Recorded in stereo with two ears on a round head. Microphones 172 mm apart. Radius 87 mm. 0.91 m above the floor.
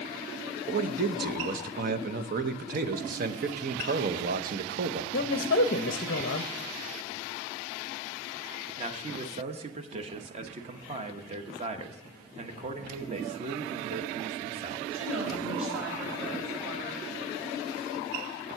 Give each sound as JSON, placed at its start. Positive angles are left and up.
{"t": 0.7, "sound": "a man speaking", "side_deg": -50, "distance_m": 0.8}
{"t": 5.1, "sound": "a man speaking", "side_deg": 45, "distance_m": 0.8}
{"t": 8.8, "sound": "a man speaking", "side_deg": -35, "distance_m": 0.9}
{"t": 14.9, "sound": "a woman speaking", "side_deg": -5, "distance_m": 4.5}